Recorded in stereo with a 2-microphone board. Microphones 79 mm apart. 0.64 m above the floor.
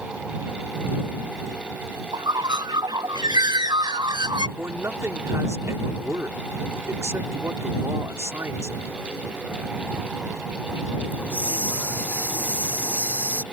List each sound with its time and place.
2.1 s a bird: 90° right
4.6 s a man speaking: 40° right (ahead or behind)
11.1 s a hiss: 25° left (ahead or behind)